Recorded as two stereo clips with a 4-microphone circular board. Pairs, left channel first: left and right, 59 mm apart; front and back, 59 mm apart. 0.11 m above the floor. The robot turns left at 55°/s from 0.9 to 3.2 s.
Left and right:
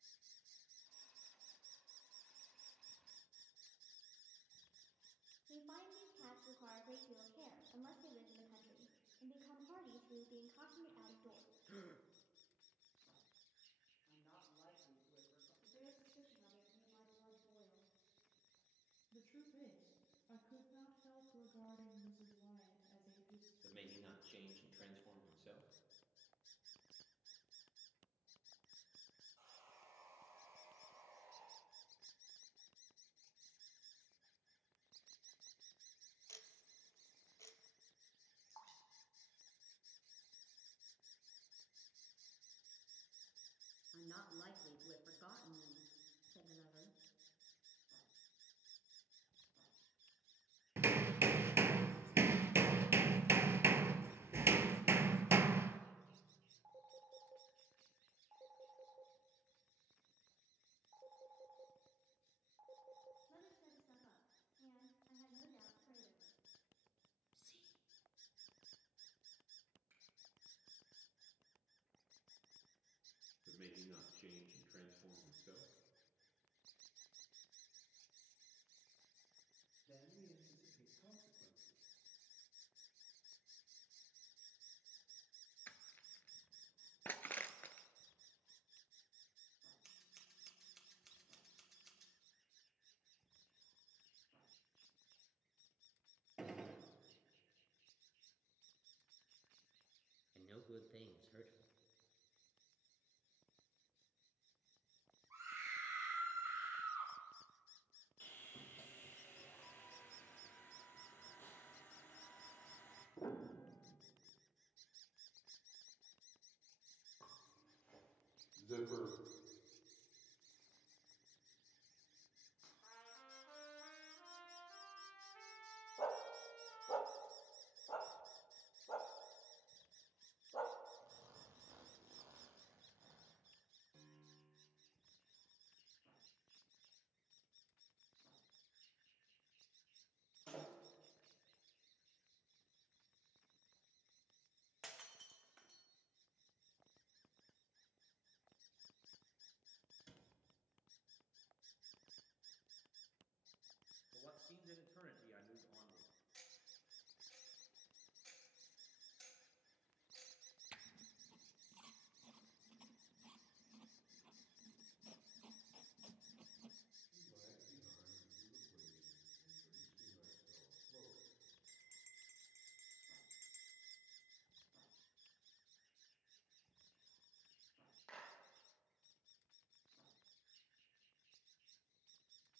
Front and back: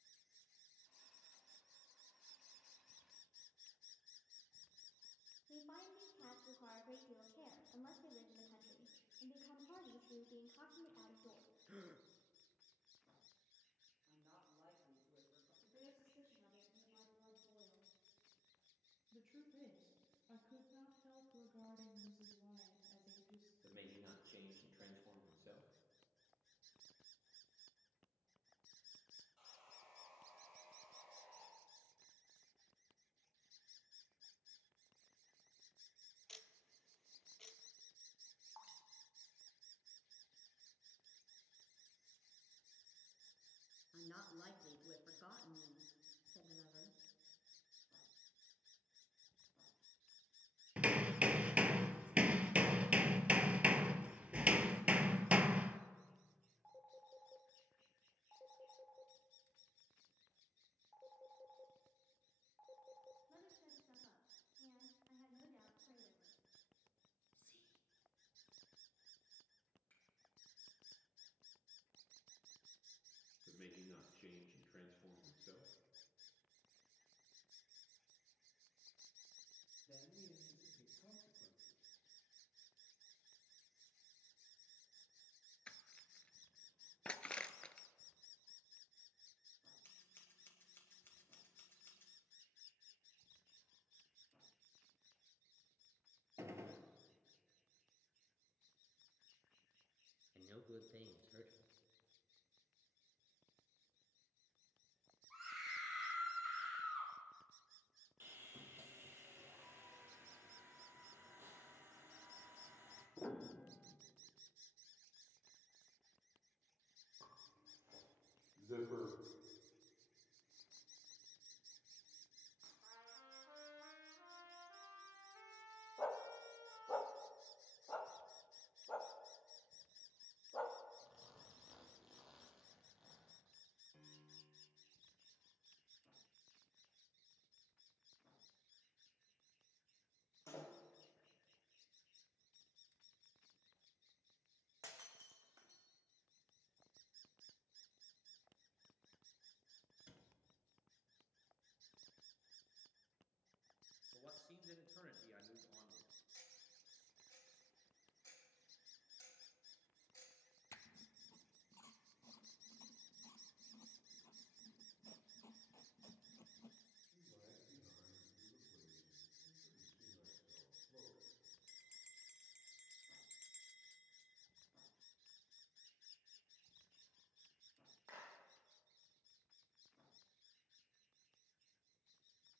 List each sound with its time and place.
5.5 s a woman speaking: 40° right, 2.5 m
11.7 s a gasp: 135° left, 0.9 m
14.1 s a woman speaking: 145° left, 5 m
15.6 s a woman speaking: 145° left, 4.5 m
19.1 s a woman speaking: 105° left, 2.5 m
23.6 s a man speaking: straight behind, 3 m
29.4 s sawing: 100° right, 7 m
36.3 s ticking: 85° left, 0.7 m
38.5 s dripping: 115° left, 2 m
43.9 s a woman speaking: 85° left, 1.1 m
50.8 s hammering: 115° right, 0.6 m
56.6 s a phone ringing: 95° right, 1.1 m
63.3 s a woman speaking: 115° left, 6 m
67.3 s whispering: 5° right, 1.7 m
69.9 s a finger snap: 55° right, 3.5 m
73.5 s a man speaking: 65° right, 1.8 m
79.9 s a man speaking: 50° left, 4 m
85.7 s crushing: 60° left, 0.7 m
89.8 s scissors: 5° right, 2 m
96.4 s a gunshot: 170° right, 1.0 m
100.3 s a man speaking: 165° left, 1.2 m
105.3 s a scream: 95° right, 4.5 m
108.2 s sawing: 140° left, 1.9 m
113.2 s a piano: 80° left, 2 m
117.2 s a zipper: 150° left, 4.5 m
122.8 s a trumpet: 160° left, 4 m
126.0 s a dog barking: 70° left, 1.7 m
131.0 s a zipper: 105° right, 1.8 m
133.9 s a piano: 80° right, 2 m
140.5 s a door slam: 25° left, 2 m
144.8 s breaking glass: 175° right, 2 m
150.1 s a cupboard door: 160° left, 1.5 m
154.1 s a man speaking: 90° left, 1.6 m
156.3 s ticking: 15° left, 3.5 m
160.7 s a squeak: 20° right, 0.7 m
167.1 s a man speaking: straight behind, 7 m
171.7 s a bell: 105° right, 0.8 m
178.1 s a clap: 155° left, 3.5 m